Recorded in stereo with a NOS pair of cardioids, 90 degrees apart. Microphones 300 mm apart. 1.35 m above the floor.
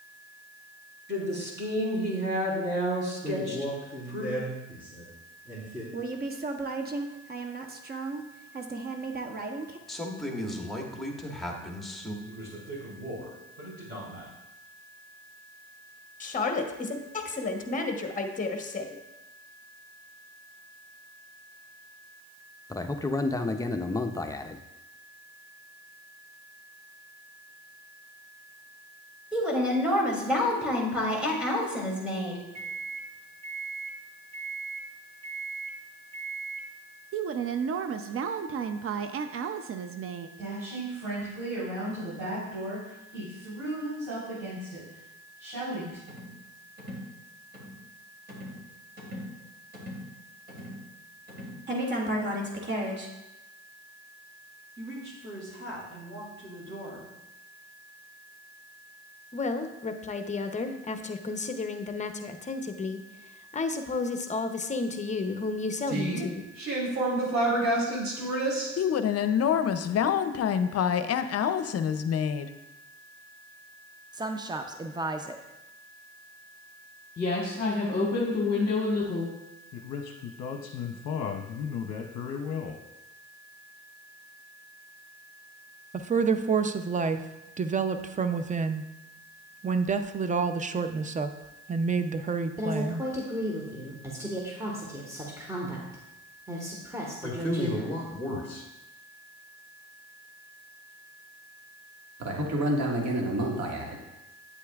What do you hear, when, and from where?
1.1 s a woman speaking: 35° right, 4 m
3.2 s a man speaking: 25° right, 3.5 m
5.9 s a woman speaking: 35° right, 0.8 m
9.9 s a man speaking: straight ahead, 1.5 m
12.2 s a man speaking: 40° right, 4 m
16.2 s a woman speaking: 25° left, 1.1 m
22.7 s a man speaking: 10° left, 0.5 m
29.3 s a woman speaking: 5° right, 2.5 m
32.5 s a microwave: 55° right, 1.4 m
37.1 s a woman speaking: 45° right, 0.5 m
40.4 s a woman speaking: 65° right, 4 m
46.1 s a rattle: 30° right, 3 m
51.7 s a woman speaking: 35° right, 2.5 m
54.8 s a woman speaking: 45° right, 2.5 m
59.3 s a woman speaking: 25° left, 0.7 m
65.9 s a woman speaking: 65° right, 3.5 m
68.8 s a woman speaking: 55° left, 0.6 m
74.1 s a woman speaking: 15° right, 0.5 m
77.2 s a woman speaking: 30° left, 1.3 m
79.7 s a man speaking: 60° left, 0.7 m
85.9 s a woman speaking: 25° right, 0.5 m
92.6 s a woman speaking: 10° right, 1.4 m
97.2 s a man speaking: 5° left, 1.6 m
102.2 s a man speaking: 65° right, 1.8 m